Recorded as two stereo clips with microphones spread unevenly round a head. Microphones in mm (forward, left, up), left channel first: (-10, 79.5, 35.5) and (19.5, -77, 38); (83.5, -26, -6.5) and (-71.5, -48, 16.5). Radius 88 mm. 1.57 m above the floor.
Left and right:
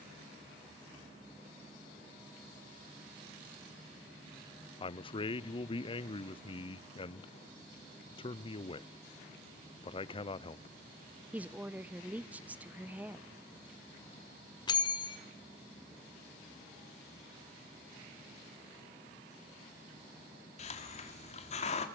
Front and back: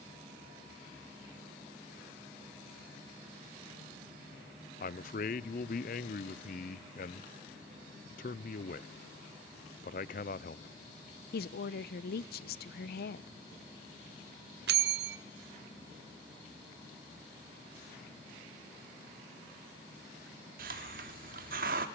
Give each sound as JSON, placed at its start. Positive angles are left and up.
{"t": 4.8, "sound": "a man speaking", "azimuth_deg": 45, "distance_m": 0.8}
{"t": 11.3, "sound": "a woman speaking", "azimuth_deg": 0, "distance_m": 0.7}
{"t": 14.7, "sound": "a bell", "azimuth_deg": 165, "distance_m": 1.4}
{"t": 20.6, "sound": "a hiss", "azimuth_deg": 150, "distance_m": 2.5}